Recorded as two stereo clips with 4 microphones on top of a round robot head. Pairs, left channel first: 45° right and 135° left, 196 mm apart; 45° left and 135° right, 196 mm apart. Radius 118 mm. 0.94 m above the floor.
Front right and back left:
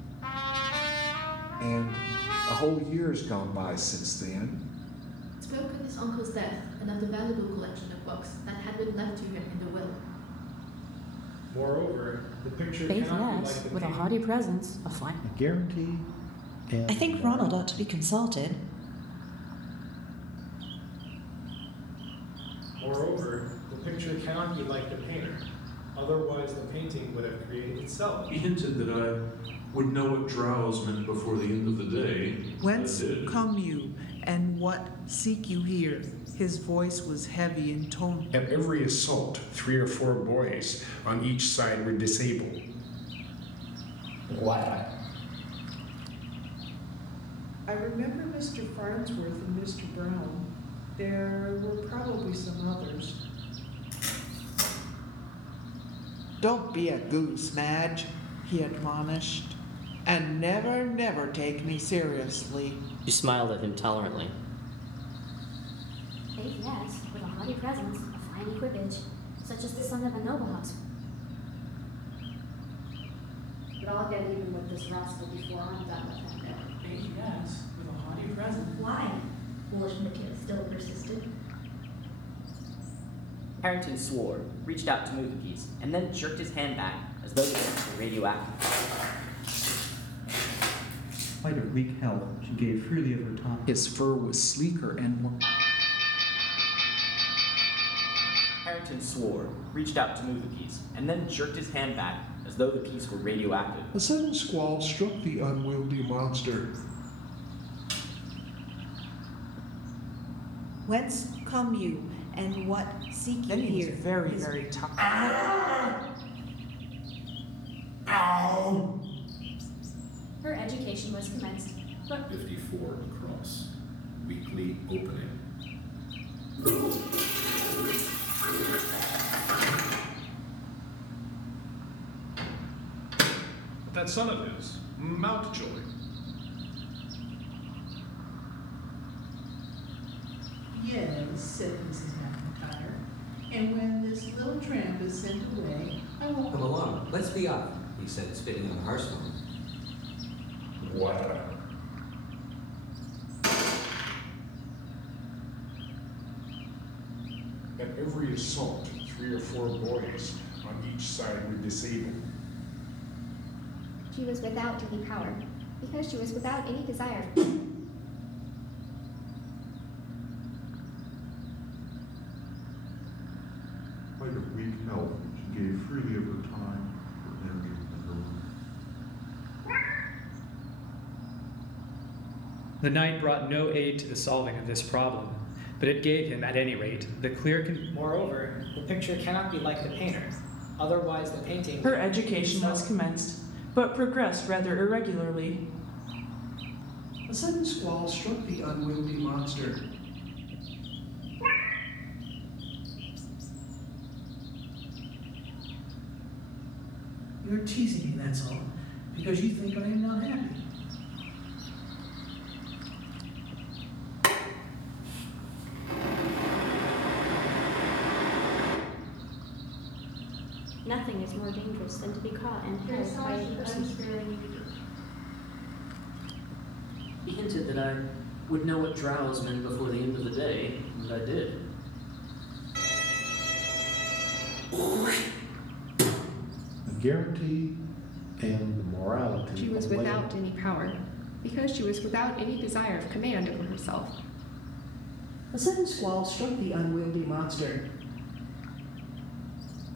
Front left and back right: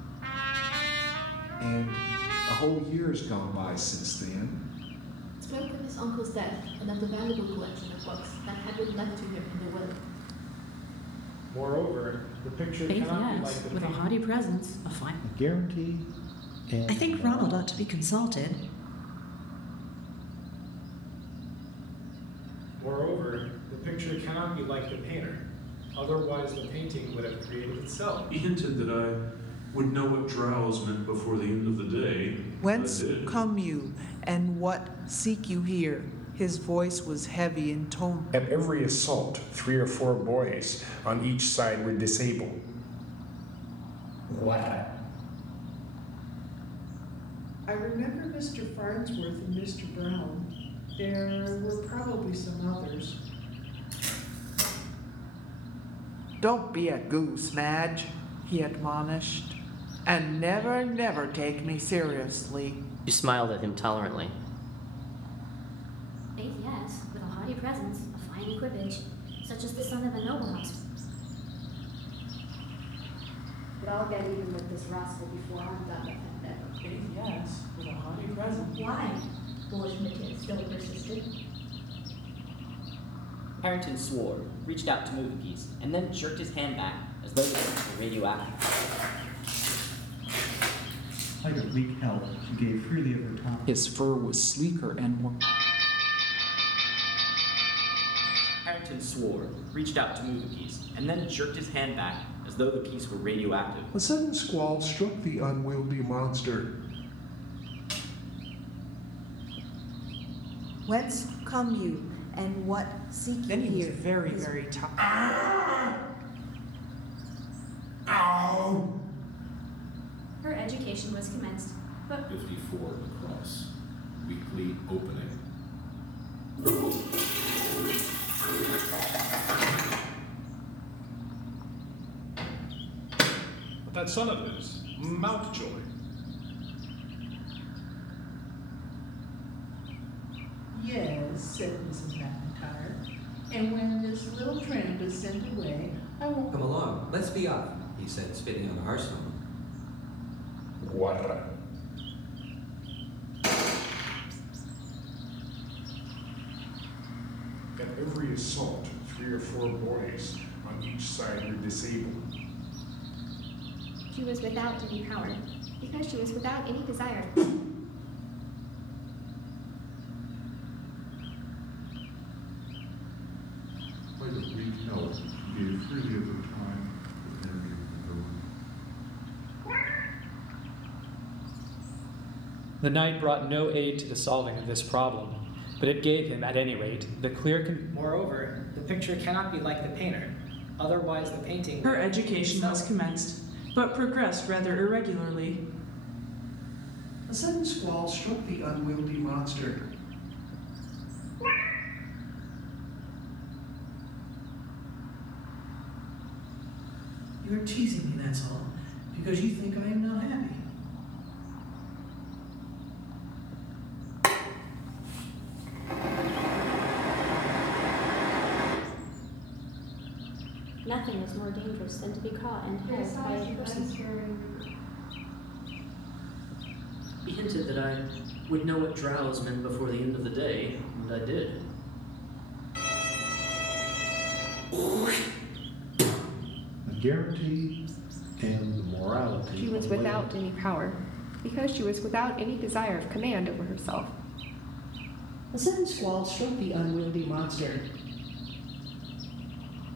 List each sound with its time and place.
0.2 s a trumpet: 115° right, 1.0 m
1.6 s a man speaking: 30° left, 0.8 m
5.4 s a woman speaking: 170° left, 1.1 m
11.5 s a man speaking: 150° left, 1.3 m
12.9 s a woman speaking: 60° left, 0.7 m
15.2 s a man speaking: 5° right, 0.5 m
16.9 s a woman speaking: 75° left, 0.6 m
22.8 s a man speaking: 155° right, 3 m
28.3 s a man speaking: 130° right, 3.5 m
32.6 s a woman speaking: 45° right, 0.5 m
38.3 s a man speaking: 55° right, 1.0 m
44.3 s a man speaking: 70° left, 1.6 m
47.7 s a woman speaking: 90° left, 1.7 m
53.9 s tape being pulled: 90° right, 1.6 m
56.4 s a woman speaking: 60° right, 0.7 m
63.1 s a man speaking: 150° left, 0.6 m
66.4 s a woman speaking: 150° right, 1.6 m
69.8 s a cowbell: 115° right, 3.5 m
73.8 s a woman speaking: 175° left, 2.0 m
76.8 s a woman speaking: 150° left, 2.5 m
78.8 s a woman speaking: 135° left, 1.8 m
83.6 s a man speaking: 20° left, 0.9 m
87.4 s footsteps: 140° right, 3 m; by 91.3 s 110° right, 4.5 m
91.4 s a man speaking: 10° left, 1.2 m
93.7 s a woman speaking: 75° right, 0.6 m
95.4 s a bell: 105° right, 4.5 m
98.7 s a man speaking: 125° right, 1.2 m
103.9 s a man speaking: 115° left, 0.8 m
107.9 s a snare drum: 140° left, 2 m
110.9 s a woman speaking: 165° left, 0.8 m
113.5 s a woman speaking: 110° right, 0.8 m
115.0 s a shout: 135° right, 3.5 m
120.4 s a woman speaking: 115° right, 2.0 m
122.3 s a man speaking: 125° left, 3 m
126.6 s a toilet flushing: 170° left, 2.5 m
128.9 s a microwave: 135° left, 1.5 m
133.9 s a man speaking: 165° left, 1.2 m
140.7 s a woman speaking: 110° left, 1.9 m
146.5 s a man speaking: 120° right, 2.5 m
150.8 s a man speaking: 130° left, 1.9 m
153.4 s a gunshot: 165° left, 1.9 m
157.8 s a man speaking: 120° right, 3.5 m
164.1 s a woman speaking: 120° right, 1.3 m
167.4 s a whoosh: 110° left, 0.6 m
174.2 s a man speaking: 120° right, 2.5 m
179.7 s a cat meowing: 25° right, 0.5 m
182.8 s a man speaking: 75° right, 0.7 m
187.9 s a man speaking: 100° right, 1.3 m
191.8 s a woman speaking: 130° right, 1.1 m
197.3 s a man speaking: 130° right, 3.5 m
201.4 s a cat meowing: 120° left, 1.8 m
207.4 s a man speaking: 120° right, 4.5 m
214.2 s boiling: 150° left, 1.6 m
220.8 s a woman speaking: 5° right, 1.1 m
222.8 s a woman speaking: 140° right, 4 m
227.3 s a man speaking: 115° right, 1.9 m
232.8 s a violin: 95° left, 1.9 m
234.7 s throat clearing: 175° left, 1.8 m
236.9 s a man speaking: 135° right, 1.1 m
239.6 s a woman speaking: 50° right, 0.7 m
245.5 s a man speaking: 170° right, 1.2 m